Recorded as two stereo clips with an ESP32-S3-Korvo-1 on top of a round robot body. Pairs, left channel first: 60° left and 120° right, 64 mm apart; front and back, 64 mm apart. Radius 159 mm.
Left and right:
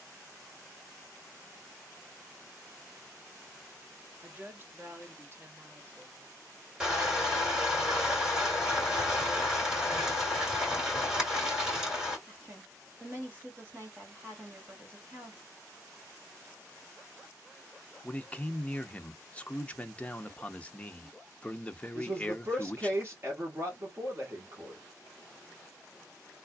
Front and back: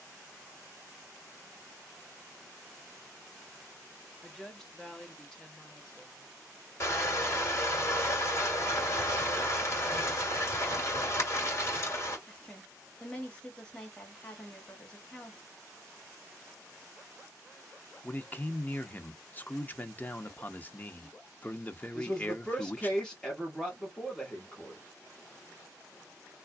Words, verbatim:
Adjudged valid to be ten miles over. After the many sleepless nights I've had on your brother's account. When it came near him, Scrooge bent down upon his knee, for in the very air through which... This was the first case ever brought before the head court.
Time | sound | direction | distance
4.2 | a woman speaking | 80° right | 1.1 m
6.8 | crushing | 40° right | 2.5 m
12.3 | a woman speaking | 70° right | 2.5 m
18.0 | a man speaking | 15° left | 0.8 m
21.9 | a man speaking | 80° right | 2 m